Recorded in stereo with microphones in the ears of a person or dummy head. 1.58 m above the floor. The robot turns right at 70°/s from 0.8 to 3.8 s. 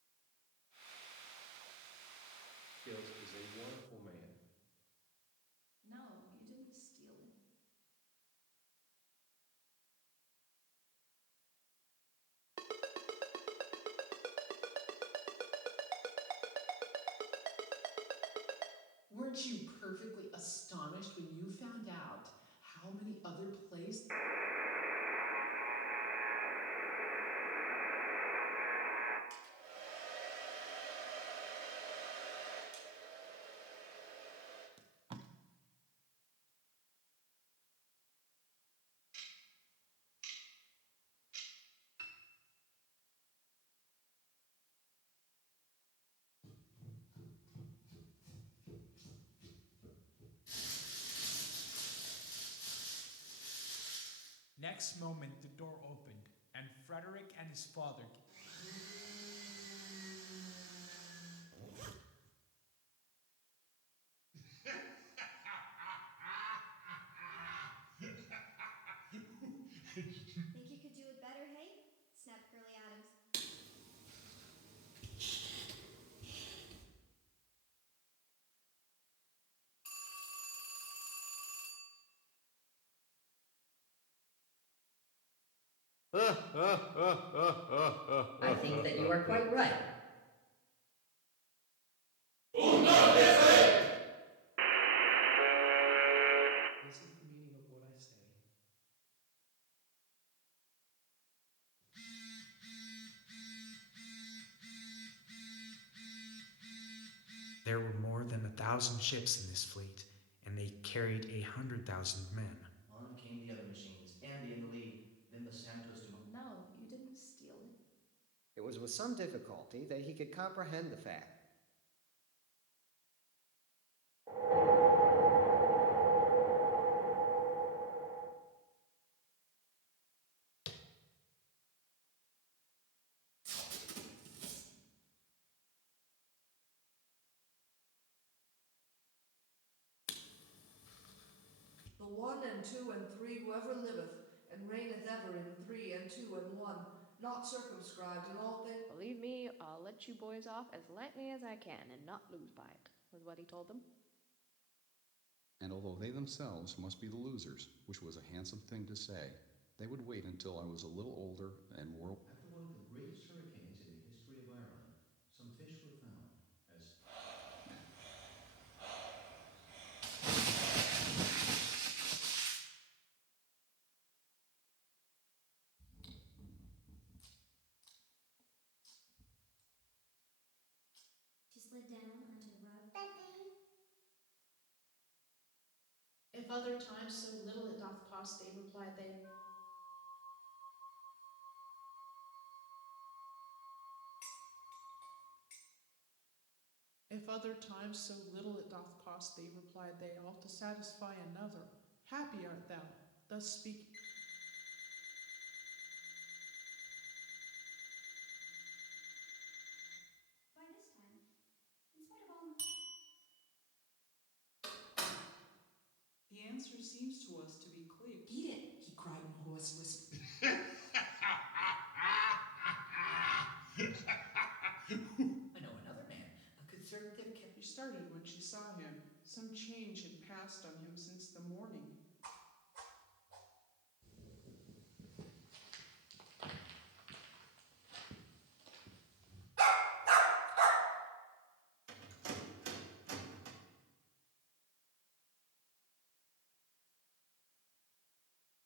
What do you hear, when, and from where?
2.9 s a man speaking: 60° right, 2.5 m; by 4.4 s 5° left, 2.5 m
5.8 s a woman speaking: 50° right (ahead or behind), 4.5 m
12.6 s a ringtone: 15° right (ahead or behind), 0.5 m
19.1 s a woman speaking: 25° left (ahead or behind), 3 m
24.1 s a buzzer: centre (ahead or behind), 1.1 m
29.3 s a hair dryer: 45° right (ahead or behind), 1.8 m
34.8 s tape being pulled: 30° right (ahead or behind), 0.6 m
39.1 s ticking: 50° right (ahead or behind), 1.7 m
42.0 s a piano: 20° right (ahead or behind), 1.2 m
46.4 s running footsteps: 35° left (ahead or behind), 4.5 m; by 50.3 s 30° left (ahead or behind), 8.5 m
50.5 s crumpling: 20° left (ahead or behind), 5.5 m
54.6 s a man speaking: 65° left (ahead or behind), 0.8 m
58.3 s a blender: 20° right (ahead or behind), 4 m
61.5 s a zipper: 40° right (ahead or behind), 0.6 m
64.3 s laughter: 40° right (ahead or behind), 1.7 m
70.5 s a woman speaking: 35° right (ahead or behind), 1.1 m
73.3 s writing: 40° right (ahead or behind), 1.8 m
79.8 s a phone ringing: 5° left (ahead or behind), 3.5 m
86.1 s laughter: 40° left (ahead or behind), 0.6 m
88.4 s a woman speaking: 15° left (ahead or behind), 3 m
92.5 s a shout: 55° right (ahead or behind), 1.2 m
94.6 s a buzzer: 65° right (ahead or behind), 1.0 m
96.8 s a man speaking: 45° right (ahead or behind), 3 m
101.8 s a phone buzzing: 5° left (ahead or behind), 2 m
107.7 s a man speaking: 75° left (ahead or behind), 0.8 m
112.9 s a man speaking: 20° right (ahead or behind), 3.5 m
116.3 s a woman speaking: 15° left (ahead or behind), 1.9 m
118.6 s a man speaking: 35° right (ahead or behind), 0.7 m
124.3 s a whoosh: 20° right (ahead or behind), 1.3 m
130.7 s tapping: 75° left (ahead or behind), 0.9 m
133.4 s tape being pulled: 75° right (ahead or behind), 3.5 m
140.1 s writing: 65° left (ahead or behind), 0.9 m
142.0 s a woman speaking: 55° right (ahead or behind), 2.5 m
148.9 s a woman speaking: 5° right (ahead or behind), 0.5 m
155.6 s a man speaking: 20° right (ahead or behind), 0.6 m
162.3 s a man speaking: 5° left (ahead or behind), 3 m
167.0 s breathing: 70° right (ahead or behind), 3.5 m
170.0 s crumpling: 20° right (ahead or behind), 0.6 m
175.8 s chewing: 20° left (ahead or behind), 1.1 m
181.5 s a woman speaking: 85° right, 2.5 m
182.9 s a child speaking: 50° right (ahead or behind), 1.4 m
186.3 s a woman speaking: 5° left (ahead or behind), 5 m
189.2 s a flute: 5° left (ahead or behind), 4 m
194.2 s cutlery clinking: 30° left (ahead or behind), 1.0 m
197.1 s a woman speaking: 50° right (ahead or behind), 1.1 m
203.9 s an alarm clock: 5° left (ahead or behind), 4 m
210.5 s a woman speaking: 35° left (ahead or behind), 4.5 m
212.6 s a bell: 15° right (ahead or behind), 1.1 m
214.6 s a door slam: centre (ahead or behind), 5.5 m
216.3 s a woman speaking: 40° left (ahead or behind), 2 m
218.3 s a woman speaking: 25° left (ahead or behind), 4 m
220.1 s laughter: 50° left (ahead or behind), 1.0 m
225.5 s a man speaking: 35° left (ahead or behind), 2.5 m
227.6 s a woman speaking: 10° left (ahead or behind), 2 m
232.2 s a whoosh: 50° right (ahead or behind), 1.7 m
234.0 s footsteps: 25° right (ahead or behind), 3.5 m; by 239.5 s 30° right (ahead or behind), 2 m
239.6 s a dog barking: 75° right (ahead or behind), 5.5 m
241.9 s a rattle: 60° right (ahead or behind), 1.8 m